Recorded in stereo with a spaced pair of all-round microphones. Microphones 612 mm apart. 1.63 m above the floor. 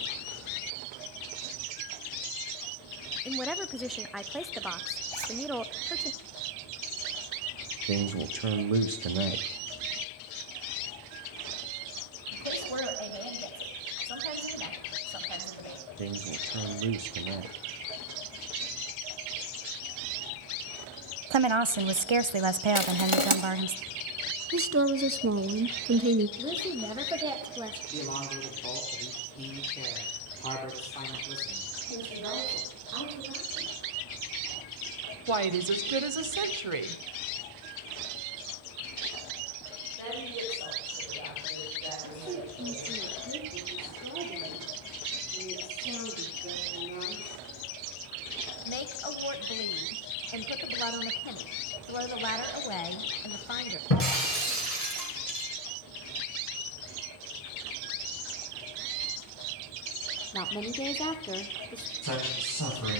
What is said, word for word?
In whatever position I place the box, the needle hurting. Things will turn loose tonight. Quick squirrel, a man gets it. Sometimes in the neck, sometimes in the back. Things will turn loose tonight. Clement Austin was scarcely less pale than Henry Dunbar himself. This door was a small one, containing... Lucy, never forget to bless the elongated bolt of each keen chair, harbored a silent listener. Lucy, also, I forgot. Why, it is as good as a century. Make a wart bleed and put the blood on a penny. Throw the latter away and the finder. Not many days after. Such suffering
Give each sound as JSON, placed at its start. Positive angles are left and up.
{"t": 3.2, "sound": "a woman speaking", "side_deg": 0, "distance_m": 0.6}
{"t": 5.1, "sound": "a zipper", "side_deg": -45, "distance_m": 1.0}
{"t": 7.9, "sound": "a man speaking", "side_deg": -70, "distance_m": 0.9}
{"t": 12.3, "sound": "a woman speaking", "side_deg": -50, "distance_m": 3.0}
{"t": 16.0, "sound": "a man speaking", "side_deg": -65, "distance_m": 0.8}
{"t": 21.3, "sound": "a woman speaking", "side_deg": -50, "distance_m": 0.5}
{"t": 22.8, "sound": "crushing", "side_deg": -50, "distance_m": 1.4}
{"t": 24.5, "sound": "a woman speaking", "side_deg": -25, "distance_m": 0.6}
{"t": 26.4, "sound": "a woman speaking", "side_deg": -5, "distance_m": 2.0}
{"t": 27.9, "sound": "a man speaking", "side_deg": 10, "distance_m": 4.0}
{"t": 31.9, "sound": "a woman speaking", "side_deg": 25, "distance_m": 8.0}
{"t": 35.3, "sound": "a woman speaking", "side_deg": -55, "distance_m": 1.0}
{"t": 40.0, "sound": "a woman speaking", "side_deg": 70, "distance_m": 8.5}
{"t": 42.0, "sound": "a woman speaking", "side_deg": -10, "distance_m": 5.0}
{"t": 48.6, "sound": "a woman speaking", "side_deg": 50, "distance_m": 1.0}
{"t": 53.9, "sound": "breaking glass", "side_deg": 75, "distance_m": 5.0}
{"t": 60.3, "sound": "a woman speaking", "side_deg": 5, "distance_m": 1.1}
{"t": 62.0, "sound": "a man speaking", "side_deg": 30, "distance_m": 8.0}